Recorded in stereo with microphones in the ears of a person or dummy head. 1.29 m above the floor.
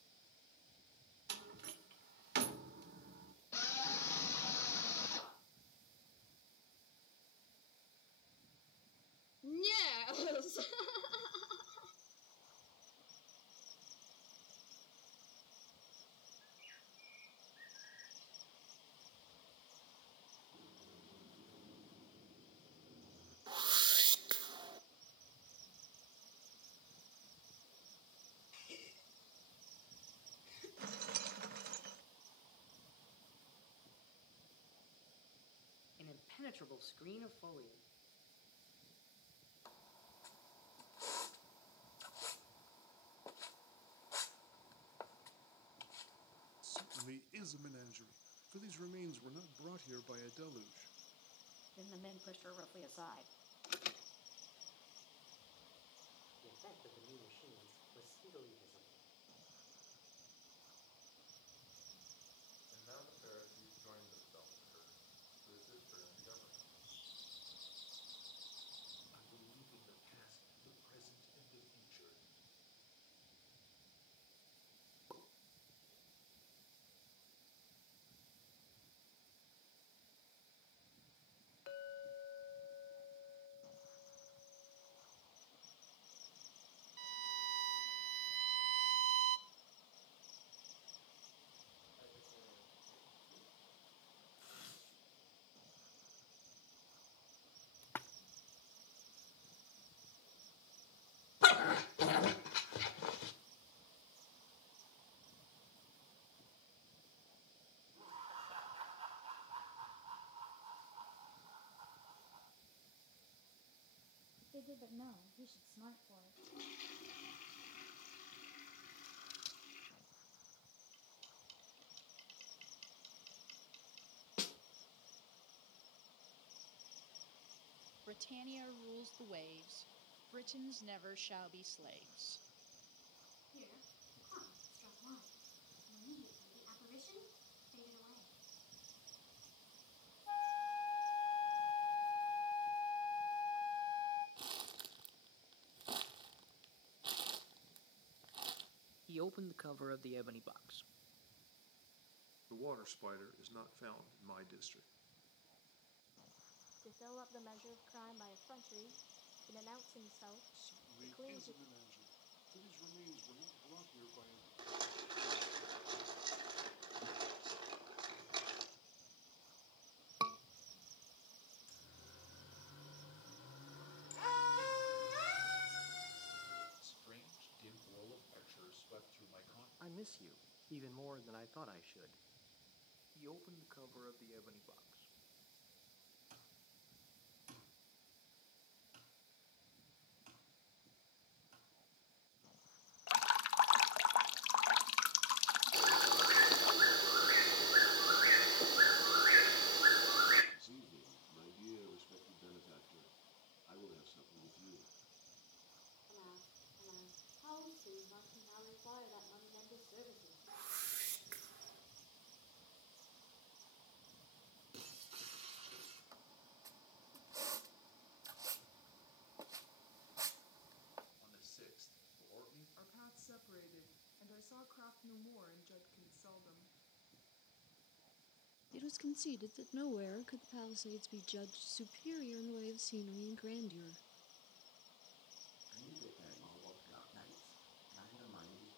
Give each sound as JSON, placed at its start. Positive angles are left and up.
{"t": 1.3, "sound": "a door slam", "side_deg": -55, "distance_m": 2.5}
{"t": 3.5, "sound": "a scream", "side_deg": 20, "distance_m": 2.0}
{"t": 9.4, "sound": "laughter", "side_deg": 35, "distance_m": 0.9}
{"t": 16.4, "sound": "a bird", "side_deg": -5, "distance_m": 6.5}
{"t": 20.5, "sound": "a sliding door", "side_deg": -35, "distance_m": 3.0}
{"t": 23.5, "sound": "a whoosh", "side_deg": -20, "distance_m": 0.9}
{"t": 28.5, "sound": "a gasp", "side_deg": 55, "distance_m": 4.0}
{"t": 30.8, "sound": "a rattle", "side_deg": -45, "distance_m": 0.7}
{"t": 36.0, "sound": "a man speaking", "side_deg": 75, "distance_m": 2.0}
{"t": 39.6, "sound": "a squeak", "side_deg": 20, "distance_m": 1.0}
{"t": 46.6, "sound": "a man speaking", "side_deg": -45, "distance_m": 1.0}
{"t": 51.8, "sound": "a woman speaking", "side_deg": 0, "distance_m": 3.0}
{"t": 53.6, "sound": "an alarm", "side_deg": 60, "distance_m": 1.9}
{"t": 56.4, "sound": "a man speaking", "side_deg": 5, "distance_m": 4.5}
{"t": 62.7, "sound": "a man speaking", "side_deg": 20, "distance_m": 7.0}
{"t": 66.8, "sound": "a doorbell", "side_deg": 45, "distance_m": 8.0}
{"t": 69.1, "sound": "a man speaking", "side_deg": 80, "distance_m": 5.0}
{"t": 75.1, "sound": "a pop", "side_deg": -15, "distance_m": 5.0}
{"t": 81.7, "sound": "a clink", "side_deg": 55, "distance_m": 2.0}
{"t": 87.0, "sound": "a violin", "side_deg": -65, "distance_m": 1.1}
{"t": 92.0, "sound": "tearing paper", "side_deg": 75, "distance_m": 8.5}
{"t": 97.8, "sound": "a splash", "side_deg": 5, "distance_m": 0.6}
{"t": 101.4, "sound": "a dog barking", "side_deg": 75, "distance_m": 2.0}
{"t": 107.9, "sound": "laughter", "side_deg": -40, "distance_m": 4.5}
{"t": 114.4, "sound": "a woman speaking", "side_deg": -20, "distance_m": 2.0}
{"t": 116.4, "sound": "a toilet flushing", "side_deg": 55, "distance_m": 5.0}
{"t": 118.9, "sound": "scissors", "side_deg": 60, "distance_m": 2.0}
{"t": 120.9, "sound": "cutlery clinking", "side_deg": -25, "distance_m": 2.5}
{"t": 124.4, "sound": "a snare drum", "side_deg": 55, "distance_m": 1.8}
{"t": 128.1, "sound": "a woman speaking", "side_deg": -35, "distance_m": 0.9}
{"t": 133.5, "sound": "a woman speaking", "side_deg": 45, "distance_m": 9.0}
{"t": 140.3, "sound": "a flute", "side_deg": 20, "distance_m": 2.0}
{"t": 144.4, "sound": "crumpling", "side_deg": -20, "distance_m": 1.2}
{"t": 149.1, "sound": "a man speaking", "side_deg": -65, "distance_m": 0.6}
{"t": 152.5, "sound": "a man speaking", "side_deg": -60, "distance_m": 1.4}
{"t": 156.8, "sound": "a woman speaking", "side_deg": 10, "distance_m": 1.1}
{"t": 160.5, "sound": "a man speaking", "side_deg": 45, "distance_m": 3.0}
{"t": 164.6, "sound": "a rattle", "side_deg": -20, "distance_m": 3.5}
{"t": 170.2, "sound": "a scream", "side_deg": -30, "distance_m": 1.3}
{"t": 171.7, "sound": "a siren", "side_deg": 70, "distance_m": 7.0}
{"t": 176.8, "sound": "a man speaking", "side_deg": 45, "distance_m": 7.0}
{"t": 179.8, "sound": "a man speaking", "side_deg": -10, "distance_m": 0.7}
{"t": 183.2, "sound": "a man speaking", "side_deg": -20, "distance_m": 1.7}
{"t": 186.3, "sound": "an alarm clock", "side_deg": -50, "distance_m": 3.0}
{"t": 193.1, "sound": "dripping", "side_deg": 85, "distance_m": 1.1}
{"t": 195.7, "sound": "a bird", "side_deg": -15, "distance_m": 5.0}
{"t": 200.5, "sound": "a man speaking", "side_deg": 30, "distance_m": 9.5}
{"t": 206.1, "sound": "a woman speaking", "side_deg": 25, "distance_m": 4.5}
{"t": 210.5, "sound": "a whoosh", "side_deg": -65, "distance_m": 2.5}
{"t": 214.7, "sound": "breaking glass", "side_deg": -30, "distance_m": 5.5}
{"t": 216.1, "sound": "a squeak", "side_deg": -10, "distance_m": 1.4}
{"t": 221.2, "sound": "a man speaking", "side_deg": 65, "distance_m": 8.5}
{"t": 222.8, "sound": "a woman speaking", "side_deg": 75, "distance_m": 2.5}
{"t": 228.7, "sound": "a woman speaking", "side_deg": 45, "distance_m": 0.6}
{"t": 235.7, "sound": "a man speaking", "side_deg": 50, "distance_m": 9.5}